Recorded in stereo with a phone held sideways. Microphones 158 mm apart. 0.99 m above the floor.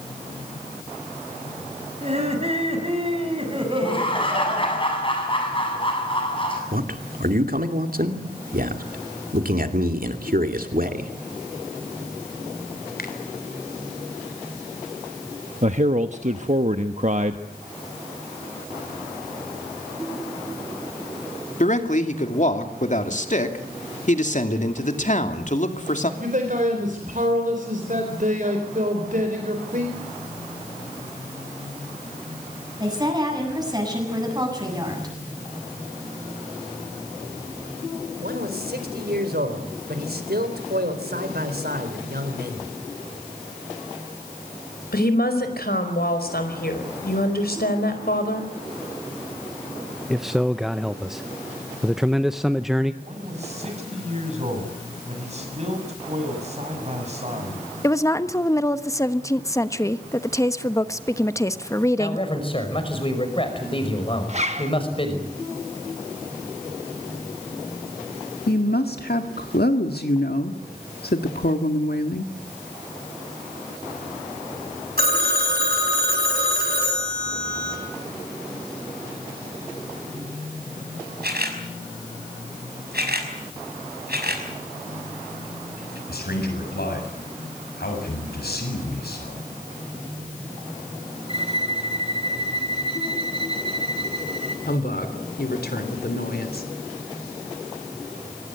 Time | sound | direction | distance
2.0 | laughter | 45° right (ahead or behind) | 6.5 m
3.8 | laughter | 35° left (ahead or behind) | 8.5 m
6.7 | a man speaking | 65° right (ahead or behind) | 2.5 m
13.0 | a finger snap | 70° left (ahead or behind) | 3.5 m
15.6 | a man speaking | 50° right (ahead or behind) | 1.1 m
21.6 | a man speaking | 50° left (ahead or behind) | 2.5 m
26.2 | a man speaking | 55° right (ahead or behind) | 4 m
32.8 | a woman speaking | 25° right (ahead or behind) | 8 m
38.2 | a man speaking | 85° right | 4 m
44.9 | a woman speaking | 75° left (ahead or behind) | 4.5 m
50.1 | a man speaking | centre (ahead or behind) | 0.7 m
53.0 | a man speaking | 45° right (ahead or behind) | 6.5 m
57.8 | a woman speaking | 20° left (ahead or behind) | 1.2 m
62.0 | a man speaking | 35° left (ahead or behind) | 5.5 m
64.3 | a zipper | 45° right (ahead or behind) | 1.9 m
68.5 | a woman speaking | 85° left | 1.8 m
75.0 | a phone ringing | 85° right | 5.5 m
81.2 | a camera shutter | 90° right | 5 m
86.1 | a man speaking | 85° left | 7.5 m
91.3 | a violin | 35° right (ahead or behind) | 3 m
94.7 | a woman speaking | 80° left | 3.5 m